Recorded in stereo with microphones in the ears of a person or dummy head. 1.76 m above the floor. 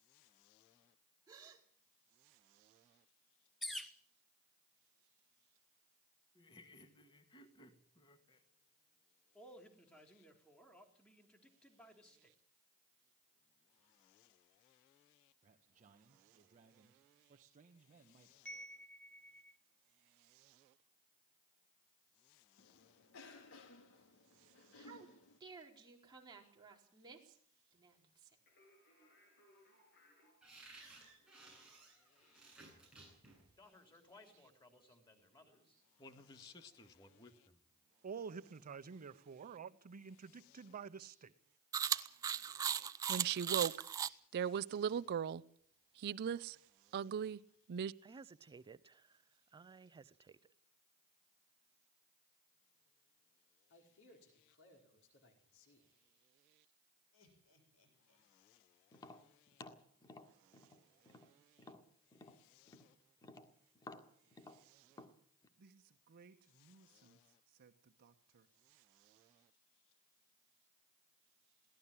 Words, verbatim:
All hypnotizing, therefore, ought to be interdicted by the state. Perhaps giants or dragons or strange men might... How dared you come after us, miss? Demanded Sam. Daughters are twice more troublesome than their mothers. One of his sisters went with him. All hypnotizing, therefore, ought to be interdicted by the state. When she woke, there was the little girl, heedless, ugly, mis- I hesitated. I hesitated. I fear to declare those that I can see. This is a great nuisance, said the doctor.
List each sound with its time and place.
1.3 s a gasp: 25° right (ahead or behind), 2 m
3.6 s a bird: 5° left (ahead or behind), 0.6 m
6.3 s laughter: 30° left (ahead or behind), 2 m
9.3 s a man speaking: 5° left (ahead or behind), 3.5 m
15.4 s a man speaking: 40° right (ahead or behind), 1.6 m
18.4 s a chime: 10° left (ahead or behind), 1.0 m
22.6 s a cough: 70° left (ahead or behind), 2.5 m
24.8 s a woman speaking: 25° right (ahead or behind), 4.5 m
28.5 s singing: 65° left (ahead or behind), 7.5 m
30.4 s a cupboard door: 5° right (ahead or behind), 8.5 m
33.6 s a man speaking: 25° left (ahead or behind), 3.5 m
36.0 s a man speaking: 20° left (ahead or behind), 2.0 m
38.0 s a man speaking: 40° right (ahead or behind), 1.0 m
41.7 s chewing: 20° right (ahead or behind), 0.7 m
43.1 s a woman speaking: 60° right (ahead or behind), 0.8 m
48.0 s a woman speaking: 20° right (ahead or behind), 0.7 m
53.7 s a man speaking: 70° left (ahead or behind), 5 m
57.1 s laughter: 85° left, 6.5 m
58.9 s tapping: 25° left (ahead or behind), 1.7 m
65.6 s a man speaking: 50° right (ahead or behind), 1.2 m